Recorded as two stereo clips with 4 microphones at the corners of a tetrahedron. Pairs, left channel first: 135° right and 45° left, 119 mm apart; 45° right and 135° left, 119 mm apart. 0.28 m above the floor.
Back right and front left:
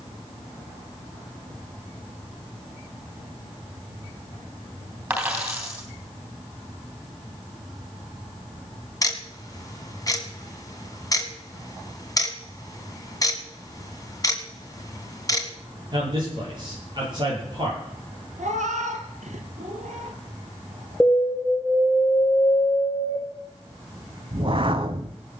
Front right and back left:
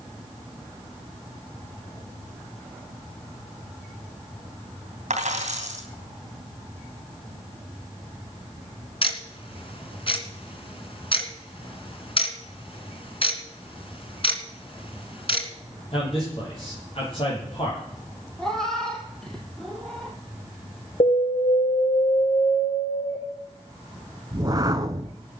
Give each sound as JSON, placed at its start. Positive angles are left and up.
{"t": 5.1, "sound": "a dropped coin", "azimuth_deg": 120, "distance_m": 3.0}
{"t": 9.0, "sound": "ticking", "azimuth_deg": -80, "distance_m": 2.0}
{"t": 15.9, "sound": "a man speaking", "azimuth_deg": -5, "distance_m": 9.0}
{"t": 18.4, "sound": "a cat meowing", "azimuth_deg": 40, "distance_m": 2.0}
{"t": 21.0, "sound": "an alarm", "azimuth_deg": -50, "distance_m": 6.0}
{"t": 24.3, "sound": "a whoosh", "azimuth_deg": 85, "distance_m": 1.1}